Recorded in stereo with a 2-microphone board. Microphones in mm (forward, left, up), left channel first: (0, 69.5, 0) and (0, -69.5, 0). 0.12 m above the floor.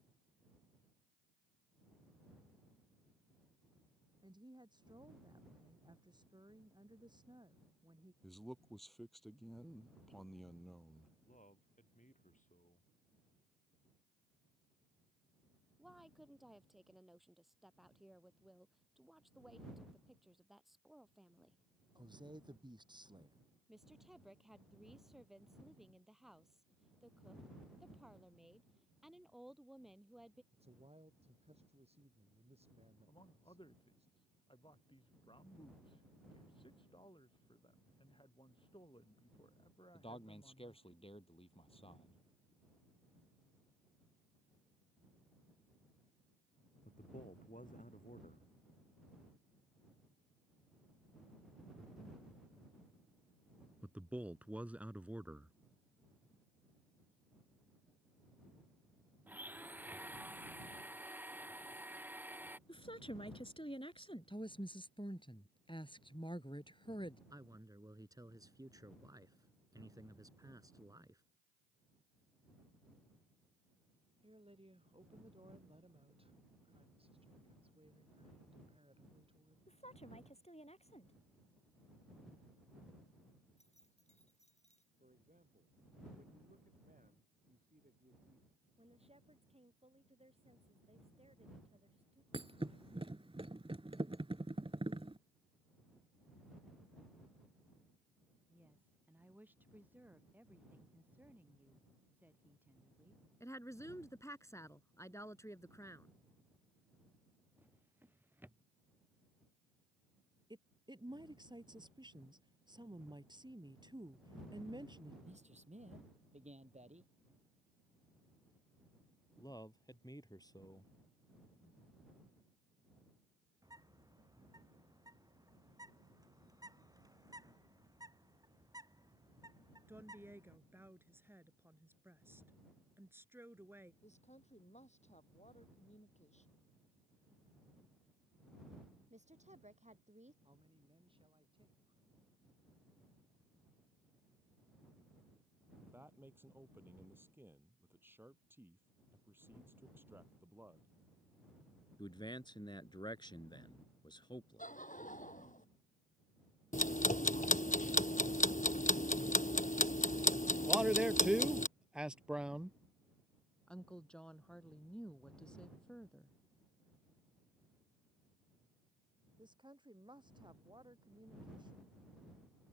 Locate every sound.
4.2 s a woman speaking: 35° right (ahead or behind)
8.2 s a man speaking: centre (ahead or behind)
11.2 s a man speaking: 70° left (ahead or behind)
15.8 s a woman speaking: centre (ahead or behind)
21.9 s a man speaking: 35° right (ahead or behind)
23.7 s a woman speaking: 5° right (ahead or behind)
30.5 s a man speaking: 50° right (ahead or behind)
33.1 s a man speaking: 40° left (ahead or behind)
39.9 s a man speaking: 45° left (ahead or behind)
46.9 s a man speaking: 75° left (ahead or behind)
53.8 s a man speaking: 10° right (ahead or behind)
59.3 s a blender: 15° right (ahead or behind)
62.7 s a woman speaking: 40° left (ahead or behind)
64.3 s a woman speaking: 40° left (ahead or behind)
67.3 s a man speaking: 30° right (ahead or behind)
74.2 s a woman speaking: 45° right (ahead or behind)
79.7 s a woman speaking: 50° left (ahead or behind)
83.6 s keys jangling: 55° left (ahead or behind)
85.0 s a man speaking: 85° right
88.8 s a woman speaking: 50° right (ahead or behind)
92.3 s a thud: 45° right (ahead or behind)
98.5 s a woman speaking: 15° right (ahead or behind)
103.4 s a woman speaking: 20° left (ahead or behind)
107.6 s a drawer: 15° right (ahead or behind)
110.5 s a woman speaking: 35° right (ahead or behind)
115.2 s a man speaking: 60° right (ahead or behind)
119.4 s a man speaking: 30° left (ahead or behind)
123.6 s a bird: 25° right (ahead or behind)
129.9 s a woman speaking: 15° right (ahead or behind)
134.0 s a woman speaking: 55° left (ahead or behind)
139.1 s a woman speaking: 60° right (ahead or behind)
140.4 s a man speaking: 40° right (ahead or behind)
145.8 s a man speaking: 15° right (ahead or behind)
152.0 s a man speaking: 35° left (ahead or behind)
154.6 s laughter: 75° left (ahead or behind)
156.7 s ticking: 75° left (ahead or behind)
160.7 s a man speaking: 5° right (ahead or behind)
163.7 s a woman speaking: 5° left (ahead or behind)
169.4 s a woman speaking: 35° right (ahead or behind)